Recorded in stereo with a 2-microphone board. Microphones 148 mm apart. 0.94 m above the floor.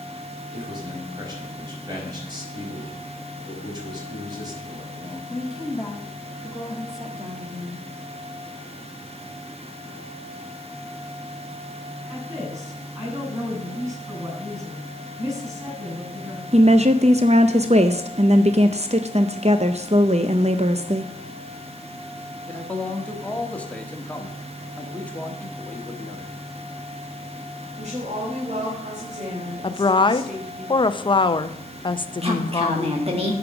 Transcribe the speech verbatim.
it was an impression which vanished speedily, but which was irresistible at once. When he came back, the girl had sat down again. At this, I don't know in the least for what reason, Missus Sedley looked at her. He measured these around his waist and then began to stitch them together slowly and laboriously. They belong to all the states in common, and each one equally with the other. We shall all be well cross-examined. A bride or a flower? Asked the Count Anthony.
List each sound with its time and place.
0.5 s a man speaking: 30° right (ahead or behind), 4.5 m
5.3 s a woman speaking: centre (ahead or behind), 1.8 m
12.1 s a woman speaking: 20° right (ahead or behind), 6.5 m
16.5 s a woman speaking: 45° right (ahead or behind), 0.5 m
22.5 s a man speaking: 10° left (ahead or behind), 1.4 m
27.8 s a woman speaking: 45° right (ahead or behind), 3.5 m
29.6 s a woman speaking: 35° left (ahead or behind), 0.6 m
32.2 s a woman speaking: 40° right (ahead or behind), 1.7 m